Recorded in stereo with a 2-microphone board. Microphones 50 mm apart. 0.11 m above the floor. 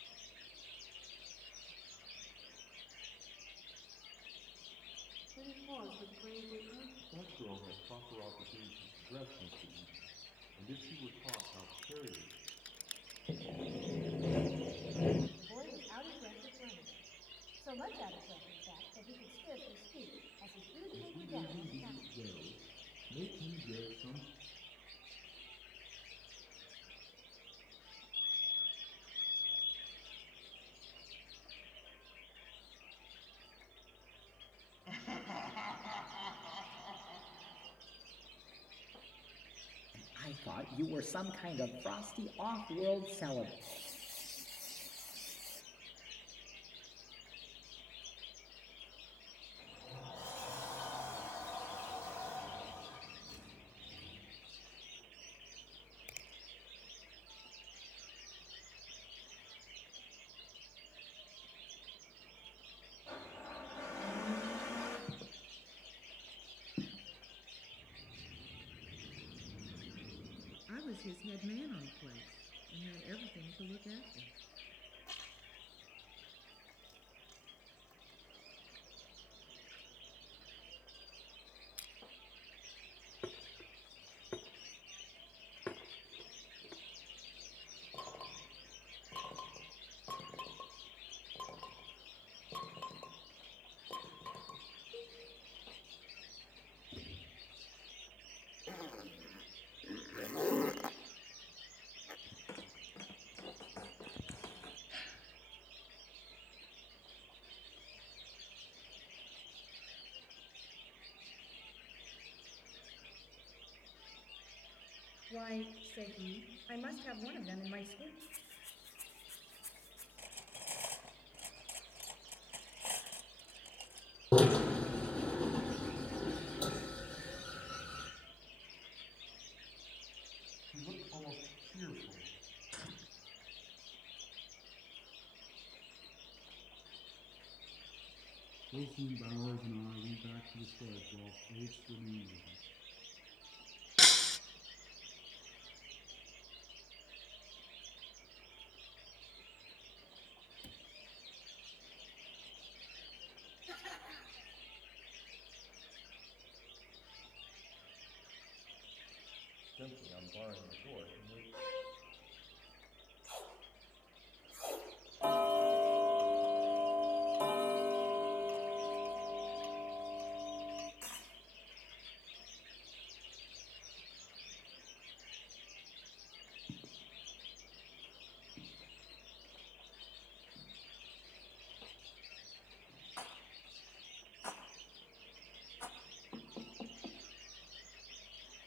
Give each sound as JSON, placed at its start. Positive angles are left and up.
{"t": 5.4, "sound": "a woman speaking", "side_deg": 25, "distance_m": 9.5}
{"t": 7.0, "sound": "a man speaking", "side_deg": -35, "distance_m": 6.0}
{"t": 11.3, "sound": "crushing", "side_deg": 25, "distance_m": 0.8}
{"t": 13.3, "sound": "sawing", "side_deg": 30, "distance_m": 0.6}
{"t": 15.4, "sound": "a woman speaking", "side_deg": -25, "distance_m": 5.0}
{"t": 20.9, "sound": "a man speaking", "side_deg": 30, "distance_m": 3.5}
{"t": 28.1, "sound": "a fire alarm", "side_deg": 35, "distance_m": 3.5}
{"t": 34.9, "sound": "laughter", "side_deg": 25, "distance_m": 2.0}
{"t": 39.9, "sound": "a man speaking", "side_deg": 20, "distance_m": 1.9}
{"t": 43.6, "sound": "writing", "side_deg": 5, "distance_m": 0.9}
{"t": 49.6, "sound": "a sliding door", "side_deg": 70, "distance_m": 5.5}
{"t": 56.1, "sound": "a finger snap", "side_deg": -25, "distance_m": 2.5}
{"t": 63.1, "sound": "a blender", "side_deg": 85, "distance_m": 6.5}
{"t": 65.1, "sound": "footsteps", "side_deg": 30, "distance_m": 1.4}
{"t": 67.7, "sound": "a sliding door", "side_deg": 20, "distance_m": 1.9}
{"t": 70.7, "sound": "a woman speaking", "side_deg": 5, "distance_m": 1.4}
{"t": 75.1, "sound": "a splash", "side_deg": 65, "distance_m": 3.5}
{"t": 81.8, "sound": "crushing", "side_deg": -25, "distance_m": 1.1}
{"t": 83.2, "sound": "dishes clattering", "side_deg": 35, "distance_m": 1.0}
{"t": 87.9, "sound": "knocking", "side_deg": 35, "distance_m": 2.0}
{"t": 94.9, "sound": "a cowbell", "side_deg": 25, "distance_m": 5.0}
{"t": 96.9, "sound": "a thud", "side_deg": 10, "distance_m": 7.5}
{"t": 98.7, "sound": "a zipper", "side_deg": 20, "distance_m": 1.3}
{"t": 102.3, "sound": "a squeak", "side_deg": 75, "distance_m": 0.5}
{"t": 104.9, "sound": "a gasp", "side_deg": 10, "distance_m": 2.5}
{"t": 115.3, "sound": "a woman speaking", "side_deg": 25, "distance_m": 2.0}
{"t": 118.2, "sound": "a rattle", "side_deg": 80, "distance_m": 4.0}
{"t": 120.2, "sound": "cutlery clinking", "side_deg": -35, "distance_m": 1.5}
{"t": 124.3, "sound": "a drill", "side_deg": 25, "distance_m": 4.0}
{"t": 130.7, "sound": "a man speaking", "side_deg": 45, "distance_m": 5.5}
{"t": 132.7, "sound": "a gunshot", "side_deg": -15, "distance_m": 0.6}
{"t": 138.7, "sound": "a man speaking", "side_deg": 10, "distance_m": 1.5}
{"t": 144.0, "sound": "breaking glass", "side_deg": 5, "distance_m": 0.5}
{"t": 150.6, "sound": "a cupboard door", "side_deg": 30, "distance_m": 1.1}
{"t": 153.7, "sound": "laughter", "side_deg": 0, "distance_m": 1.9}
{"t": 159.8, "sound": "a man speaking", "side_deg": -20, "distance_m": 4.0}
{"t": 161.5, "sound": "a violin", "side_deg": 70, "distance_m": 3.5}
{"t": 163.2, "sound": "tape being pulled", "side_deg": 40, "distance_m": 3.5}
{"t": 165.2, "sound": "ticking", "side_deg": -45, "distance_m": 1.3}
{"t": 171.0, "sound": "a dropped coin", "side_deg": 55, "distance_m": 3.5}
{"t": 176.7, "sound": "footsteps", "side_deg": 55, "distance_m": 0.7}
{"t": 183.2, "sound": "a rattle", "side_deg": 55, "distance_m": 2.0}
{"t": 186.3, "sound": "knocking", "side_deg": 50, "distance_m": 1.9}